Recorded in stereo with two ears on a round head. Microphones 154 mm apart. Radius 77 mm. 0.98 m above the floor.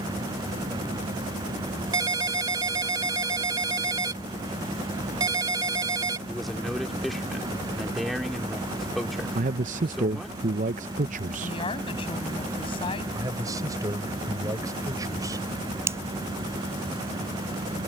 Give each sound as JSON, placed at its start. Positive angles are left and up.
{"t": 1.9, "sound": "a ringtone", "side_deg": -25}
{"t": 6.3, "sound": "a man speaking", "side_deg": 0}
{"t": 9.3, "sound": "a man speaking", "side_deg": -45}
{"t": 11.4, "sound": "a woman speaking", "side_deg": 30}
{"t": 13.1, "sound": "a man speaking", "side_deg": -20}
{"t": 15.9, "sound": "a finger snap", "side_deg": -15}